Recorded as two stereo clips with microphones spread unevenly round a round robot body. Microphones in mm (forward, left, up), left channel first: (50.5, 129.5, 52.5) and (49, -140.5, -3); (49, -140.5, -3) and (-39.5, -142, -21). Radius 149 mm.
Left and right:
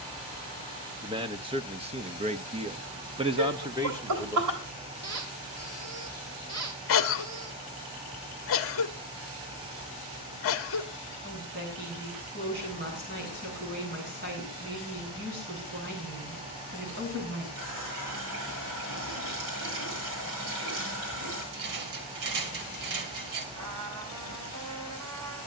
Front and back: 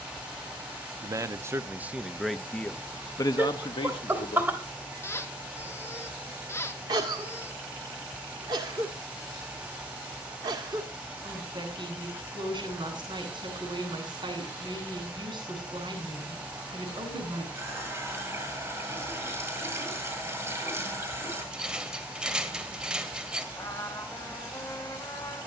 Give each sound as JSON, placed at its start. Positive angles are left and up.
{"t": 1.0, "sound": "a man speaking", "azimuth_deg": -150, "distance_m": 1.2}
{"t": 3.4, "sound": "laughter", "azimuth_deg": -110, "distance_m": 3.0}
{"t": 5.0, "sound": "a squeak", "azimuth_deg": -55, "distance_m": 2.0}
{"t": 6.9, "sound": "a cough", "azimuth_deg": 135, "distance_m": 1.6}
{"t": 11.2, "sound": "a woman speaking", "azimuth_deg": -150, "distance_m": 9.0}
{"t": 17.6, "sound": "a running tap", "azimuth_deg": -115, "distance_m": 9.5}
{"t": 21.5, "sound": "a rattle", "azimuth_deg": -95, "distance_m": 2.5}
{"t": 23.6, "sound": "a trumpet", "azimuth_deg": -60, "distance_m": 3.5}